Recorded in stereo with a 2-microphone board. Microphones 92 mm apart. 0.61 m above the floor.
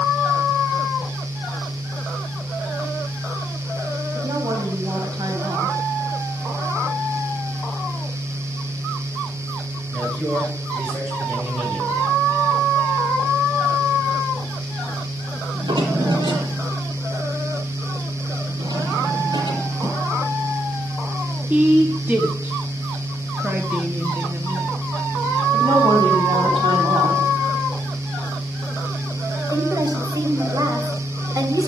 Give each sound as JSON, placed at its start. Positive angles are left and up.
{"t": 4.2, "sound": "a woman speaking", "side_deg": -45, "distance_m": 3.5}
{"t": 9.9, "sound": "a man speaking", "side_deg": 10, "distance_m": 7.0}
{"t": 15.5, "sound": "a drawer", "side_deg": -60, "distance_m": 4.0}
{"t": 21.5, "sound": "a woman speaking", "side_deg": -20, "distance_m": 1.1}
{"t": 25.5, "sound": "a woman speaking", "side_deg": -60, "distance_m": 4.0}
{"t": 29.5, "sound": "a woman speaking", "side_deg": -45, "distance_m": 2.5}